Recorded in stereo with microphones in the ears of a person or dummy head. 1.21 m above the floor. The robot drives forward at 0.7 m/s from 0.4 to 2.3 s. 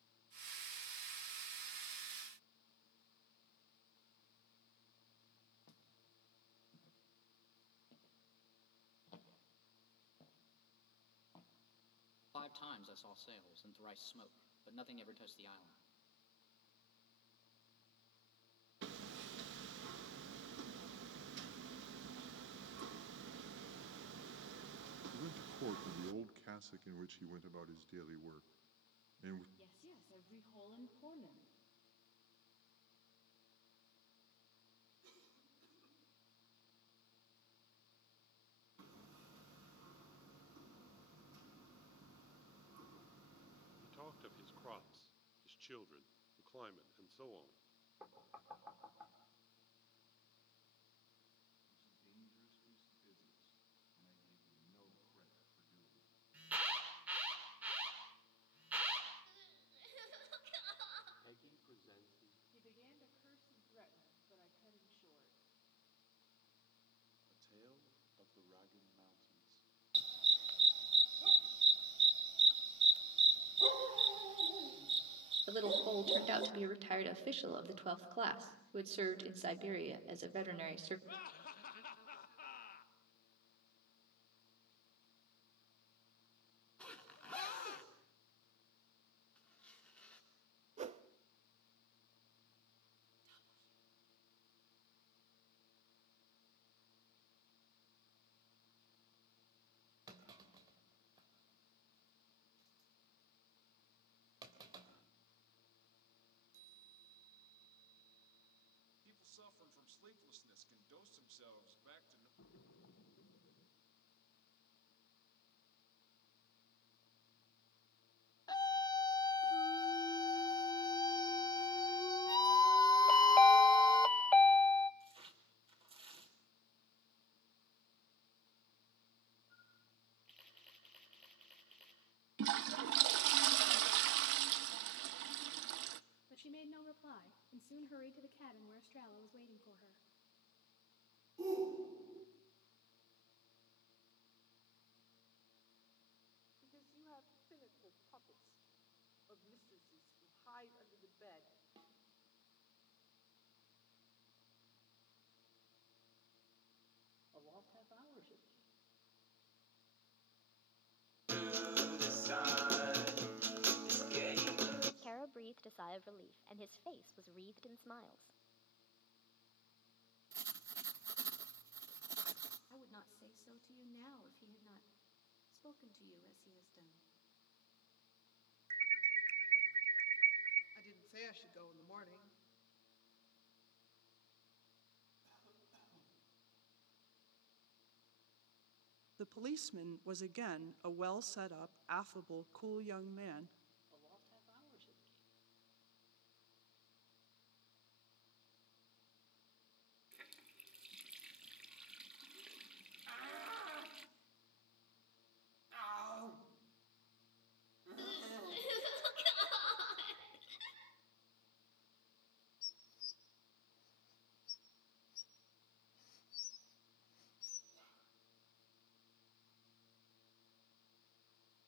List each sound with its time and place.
5.7 s footsteps: 65° left (ahead or behind), 4.5 m; by 12.5 s 15° left (ahead or behind), 2.5 m
12.3 s a man speaking: 35° left (ahead or behind), 2.5 m
18.8 s hammering: 55° right (ahead or behind), 1.4 m
25.1 s a man speaking: 55° right (ahead or behind), 0.6 m
29.6 s a woman speaking: 40° left (ahead or behind), 2.5 m
35.0 s a cough: 70° right (ahead or behind), 7.5 m
38.8 s hammering: 75° right (ahead or behind), 9 m
43.8 s a man speaking: 5° left (ahead or behind), 0.7 m
48.0 s knocking: centre (ahead or behind), 3 m
51.7 s a man speaking: 15° left (ahead or behind), 7 m
56.3 s an alarm: centre (ahead or behind), 6 m
59.3 s crying: 50° right (ahead or behind), 3 m
61.2 s a man speaking: 15° left (ahead or behind), 2 m
62.5 s a woman speaking: 15° left (ahead or behind), 3 m
67.3 s a man speaking: 15° right (ahead or behind), 2.5 m
69.9 s a dog barking: 25° right (ahead or behind), 2.5 m
75.5 s a woman speaking: 25° right (ahead or behind), 3 m
81.1 s laughter: 50° left (ahead or behind), 1.6 m
86.8 s a zipper: 15° left (ahead or behind), 4 m
90.8 s a whoosh: 40° right (ahead or behind), 0.9 m
93.2 s whispering: 75° right (ahead or behind), 2.5 m
100.1 s a clunk: 15° right (ahead or behind), 3 m
106.5 s a chime: 35° right (ahead or behind), 9 m
109.0 s a man speaking: 65° right (ahead or behind), 2.5 m
112.4 s a splash: 75° left (ahead or behind), 3 m
118.5 s a scream: 15° left (ahead or behind), 1.6 m
123.1 s a chime: centre (ahead or behind), 0.9 m
125.0 s tearing paper: 35° right (ahead or behind), 2.5 m
129.5 s a camera shutter: 10° left (ahead or behind), 6.5 m
132.4 s a toilet flushing: 55° right (ahead or behind), 0.6 m
136.3 s a woman speaking: 40° left (ahead or behind), 1.4 m
141.4 s a shout: 10° right (ahead or behind), 3.5 m
146.6 s a woman speaking: 5° left (ahead or behind), 2.5 m
151.8 s a snare drum: 20° right (ahead or behind), 2 m
157.3 s a man speaking: 10° right (ahead or behind), 2.5 m
161.3 s a guitar: 5° right (ahead or behind), 0.7 m
165.0 s a woman speaking: centre (ahead or behind), 0.6 m
170.3 s writing: 10° right (ahead or behind), 1.0 m
172.7 s a woman speaking: 25° left (ahead or behind), 2.5 m
178.7 s an alarm: 35° right (ahead or behind), 1.4 m
180.8 s a woman speaking: 55° left (ahead or behind), 2 m
185.2 s a cough: 75° right (ahead or behind), 6.5 m
189.2 s a woman speaking: 80° right, 0.6 m
193.9 s a man speaking: 20° right (ahead or behind), 4 m
200.1 s a running tap: 5° left (ahead or behind), 1.3 m
203.1 s a shout: 65° right (ahead or behind), 3.5 m
208.0 s crying: 40° left (ahead or behind), 4.5 m
212.6 s dishes clattering: 55° left (ahead or behind), 1.1 m
217.7 s whispering: 85° right, 3 m